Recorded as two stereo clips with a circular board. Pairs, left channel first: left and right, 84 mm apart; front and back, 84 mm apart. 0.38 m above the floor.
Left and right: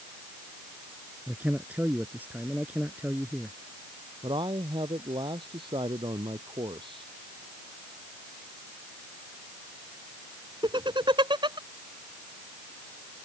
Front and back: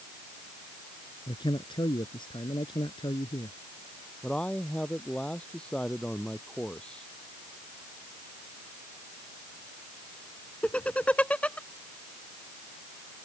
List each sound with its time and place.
1.3 s a man speaking: 20° right
4.2 s a man speaking: 80° right
10.6 s laughter: 75° right